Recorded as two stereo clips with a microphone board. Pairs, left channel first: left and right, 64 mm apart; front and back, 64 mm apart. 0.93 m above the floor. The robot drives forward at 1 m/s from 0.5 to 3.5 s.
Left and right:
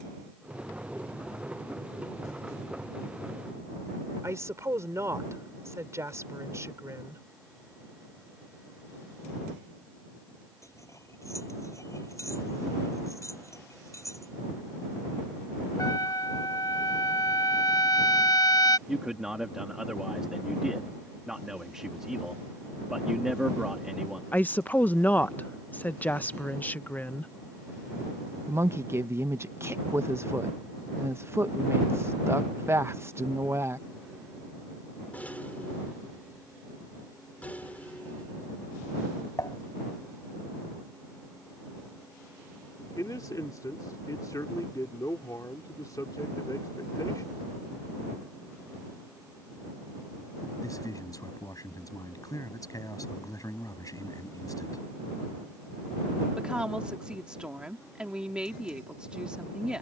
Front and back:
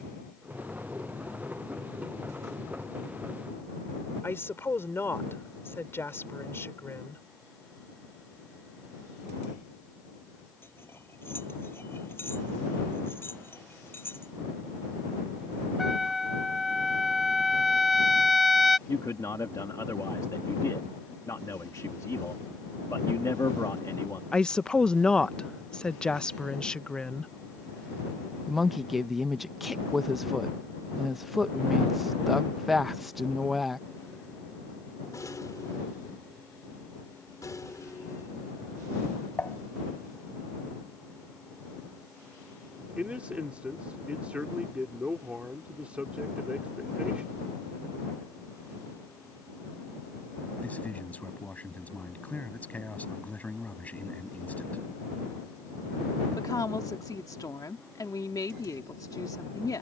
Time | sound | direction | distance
4.2 | a woman speaking | 50° right | ?
10.6 | cutlery clinking | 50° left | ?
15.8 | a trumpet | 90° left | ?
18.9 | a man speaking | 10° right | ?
24.3 | a woman speaking | 60° left | ?
28.5 | a woman speaking | 95° right | ?
35.1 | a rattle | 25° left | ?
39.4 | dishes clattering | 60° left | ?
43.0 | a man speaking | 110° left | ?
50.6 | a man speaking | 65° left | ?
56.4 | a woman speaking | 15° right | ?